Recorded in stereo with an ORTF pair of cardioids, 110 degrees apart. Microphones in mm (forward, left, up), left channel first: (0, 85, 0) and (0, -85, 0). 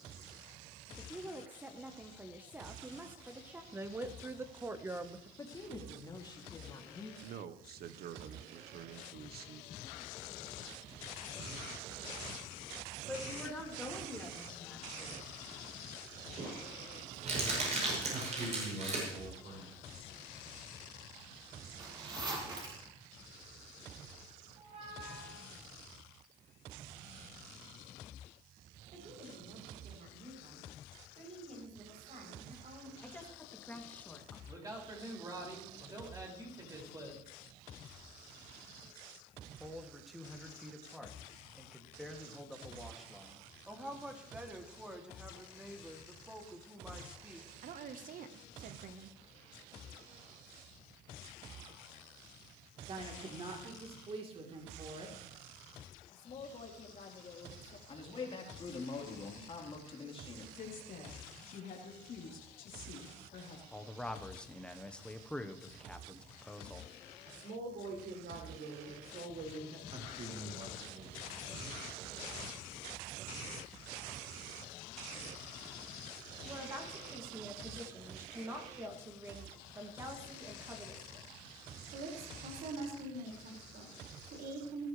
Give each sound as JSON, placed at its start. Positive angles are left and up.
{"t": 1.0, "sound": "a woman speaking", "azimuth_deg": -10, "distance_m": 1.2}
{"t": 3.7, "sound": "a woman speaking", "azimuth_deg": -15, "distance_m": 1.3}
{"t": 5.4, "sound": "a woman speaking", "azimuth_deg": 25, "distance_m": 3.0}
{"t": 7.2, "sound": "a man speaking", "azimuth_deg": -65, "distance_m": 1.2}
{"t": 13.1, "sound": "a woman speaking", "azimuth_deg": 5, "distance_m": 4.5}
{"t": 16.4, "sound": "crumpling", "azimuth_deg": -40, "distance_m": 8.5}
{"t": 18.1, "sound": "a man speaking", "azimuth_deg": -50, "distance_m": 7.0}
{"t": 21.8, "sound": "a zipper", "azimuth_deg": -25, "distance_m": 7.5}
{"t": 24.6, "sound": "a squeak", "azimuth_deg": -40, "distance_m": 9.0}
{"t": 28.9, "sound": "a woman speaking", "azimuth_deg": -45, "distance_m": 8.0}
{"t": 33.0, "sound": "a woman speaking", "azimuth_deg": 10, "distance_m": 2.5}
{"t": 34.5, "sound": "a man speaking", "azimuth_deg": -20, "distance_m": 6.0}
{"t": 39.4, "sound": "a man speaking", "azimuth_deg": 0, "distance_m": 2.5}
{"t": 43.7, "sound": "a woman speaking", "azimuth_deg": -5, "distance_m": 2.5}
{"t": 47.6, "sound": "a woman speaking", "azimuth_deg": -55, "distance_m": 1.3}
{"t": 52.9, "sound": "a woman speaking", "azimuth_deg": -35, "distance_m": 3.5}
{"t": 56.1, "sound": "a woman speaking", "azimuth_deg": 40, "distance_m": 3.0}
{"t": 57.9, "sound": "a man speaking", "azimuth_deg": 35, "distance_m": 4.0}
{"t": 60.5, "sound": "a woman speaking", "azimuth_deg": 55, "distance_m": 4.0}
{"t": 63.7, "sound": "a man speaking", "azimuth_deg": 5, "distance_m": 1.2}
{"t": 67.3, "sound": "a woman speaking", "azimuth_deg": -60, "distance_m": 6.5}
{"t": 69.9, "sound": "a man speaking", "azimuth_deg": -35, "distance_m": 3.5}
{"t": 76.5, "sound": "a woman speaking", "azimuth_deg": -15, "distance_m": 2.5}
{"t": 81.9, "sound": "a woman speaking", "azimuth_deg": -65, "distance_m": 5.5}